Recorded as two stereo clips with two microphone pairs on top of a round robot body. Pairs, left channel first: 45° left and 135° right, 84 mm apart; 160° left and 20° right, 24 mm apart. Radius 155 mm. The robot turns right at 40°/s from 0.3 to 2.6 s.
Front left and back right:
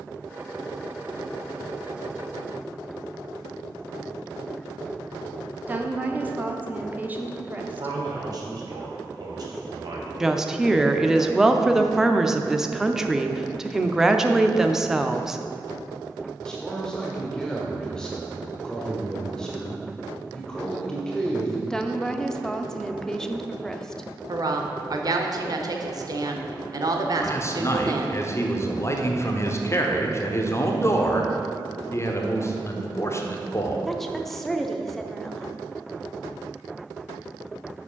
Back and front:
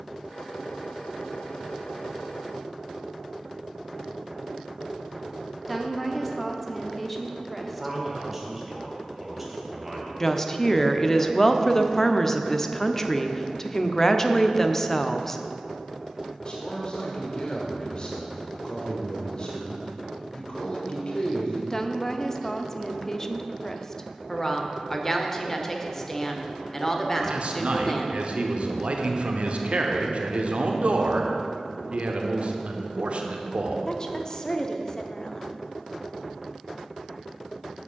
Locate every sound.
5.7 s a woman speaking: 140° right, 1.2 m
7.7 s a man speaking: 105° right, 2.5 m
10.2 s a woman speaking: 155° left, 0.8 m
16.4 s a man speaking: 130° left, 1.4 m
21.7 s a woman speaking: 130° left, 0.9 m
24.3 s a woman speaking: 140° right, 1.4 m
27.2 s a man speaking: straight ahead, 1.1 m
33.9 s a woman speaking: 135° left, 1.1 m